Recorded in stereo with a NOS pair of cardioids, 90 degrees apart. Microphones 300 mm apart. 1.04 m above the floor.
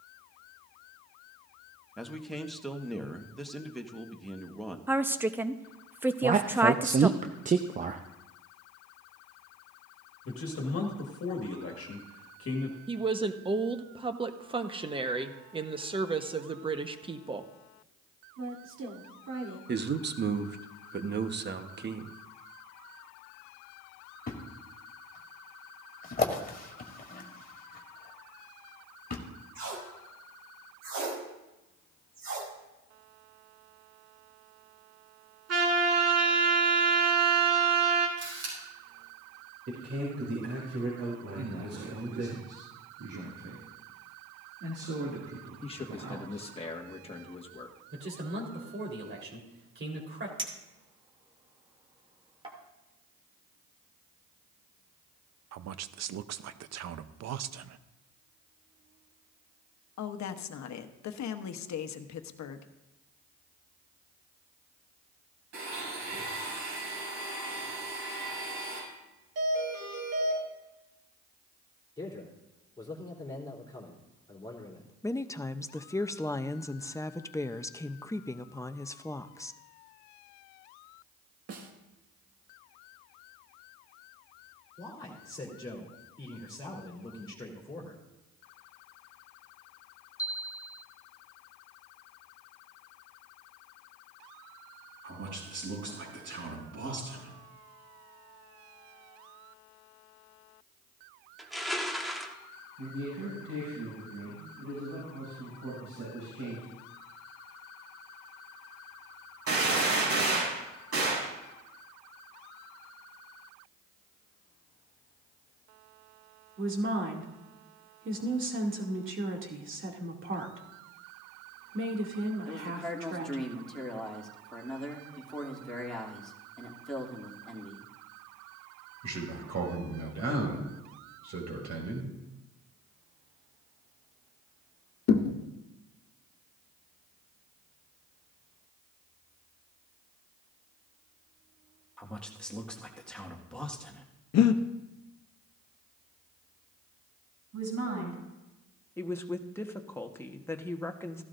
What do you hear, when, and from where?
2.0 s a man speaking: straight ahead, 1.3 m
4.9 s a woman speaking: 5° right, 0.8 m
6.2 s a man speaking: 25° right, 0.6 m
10.2 s a man speaking: 50° left, 1.8 m
12.9 s a woman speaking: 20° right, 1.0 m
18.4 s a woman speaking: 60° right, 3.5 m
19.7 s a man speaking: 35° right, 1.1 m
24.3 s a thud: 30° left, 1.8 m
29.6 s tape being pulled: 60° right, 4.5 m
35.5 s a trumpet: 55° right, 4.5 m
38.2 s a camera shutter: 70° right, 7 m
39.7 s a man speaking: 60° right, 5 m
41.4 s a man speaking: 60° right, 2.5 m
45.6 s a man speaking: 20° left, 1.5 m
47.9 s a man speaking: 40° right, 4 m
50.4 s a clink: 15° right, 2.5 m
55.5 s a man speaking: 65° right, 0.8 m
60.0 s a woman speaking: 65° left, 1.1 m
65.5 s a blender: 65° right, 7.5 m
69.3 s a doorbell: 60° right, 6.5 m
72.0 s a man speaking: 10° left, 3.5 m
75.0 s a woman speaking: 10° left, 0.7 m
81.5 s a snare drum: 55° right, 1.8 m
84.8 s a man speaking: 15° left, 3.5 m
90.2 s a chime: 10° left, 0.7 m
95.0 s a man speaking: 55° right, 6 m
101.4 s crushing: straight ahead, 1.4 m
102.8 s a man speaking: 65° right, 7.5 m
109.5 s a gunshot: 50° right, 5.5 m
116.6 s a woman speaking: 40° right, 2.5 m
122.5 s a man speaking: straight ahead, 2.5 m
129.0 s a man speaking: 65° right, 5.5 m
135.1 s a thud: 65° left, 1.3 m
142.0 s a man speaking: 5° left, 1.6 m
144.3 s breathing: 60° left, 0.9 m
147.5 s a woman speaking: 55° right, 7.5 m
149.0 s a woman speaking: 10° left, 1.2 m